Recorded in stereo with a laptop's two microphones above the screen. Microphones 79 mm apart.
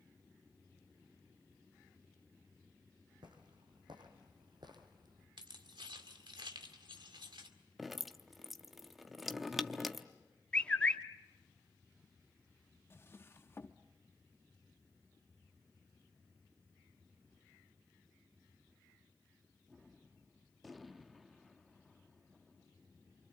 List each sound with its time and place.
3.2 s footsteps: 75° right (ahead or behind), 3.5 m; by 5.3 s 65° right (ahead or behind), 2.5 m
5.4 s keys jangling: 80° right, 2 m
7.8 s dripping: centre (ahead or behind), 0.8 m
10.5 s a bird: 15° left (ahead or behind), 0.7 m
12.9 s a drawer: 30° left (ahead or behind), 1.1 m
19.7 s a gunshot: centre (ahead or behind), 1.1 m